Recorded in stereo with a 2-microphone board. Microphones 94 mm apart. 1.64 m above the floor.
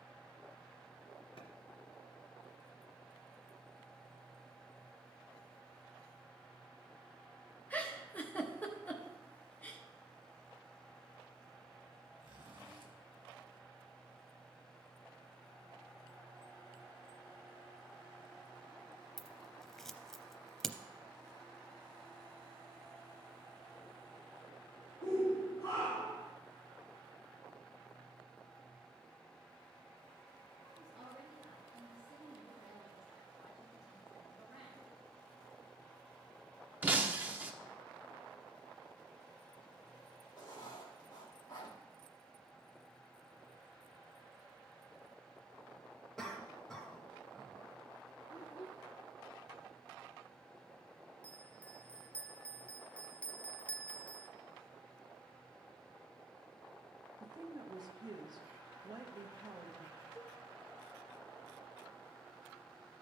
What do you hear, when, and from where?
1.4 s a clap: 70° left (ahead or behind), 1.4 m
7.7 s a giggle: 20° left (ahead or behind), 1.0 m
12.2 s a zipper: 55° right (ahead or behind), 1.8 m
19.2 s scissors: 5° left (ahead or behind), 0.6 m
25.0 s a shout: 40° left (ahead or behind), 4 m
30.6 s a woman speaking: 10° right (ahead or behind), 2.5 m
36.8 s breaking glass: 15° right (ahead or behind), 0.7 m
40.4 s writing: 50° left (ahead or behind), 1.9 m
46.2 s a cough: 5° left (ahead or behind), 2 m
48.3 s a child speaking: 80° left, 3 m
51.2 s a bell: 15° left (ahead or behind), 0.5 m
57.2 s a woman speaking: 45° right (ahead or behind), 0.9 m
60.1 s a cowbell: 15° left (ahead or behind), 0.6 m